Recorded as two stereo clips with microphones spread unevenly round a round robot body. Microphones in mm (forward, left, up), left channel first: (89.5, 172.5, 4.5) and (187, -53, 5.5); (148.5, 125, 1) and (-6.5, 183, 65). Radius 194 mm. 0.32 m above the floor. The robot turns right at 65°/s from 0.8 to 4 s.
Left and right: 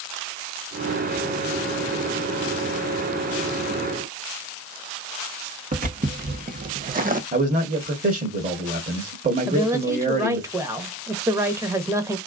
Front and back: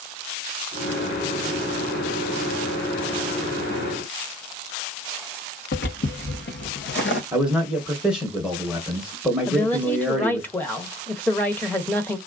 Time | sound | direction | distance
5.7 | footsteps | 5° right | 2.0 m
7.3 | a man speaking | 80° right | 0.9 m
9.5 | a woman speaking | 5° left | 1.0 m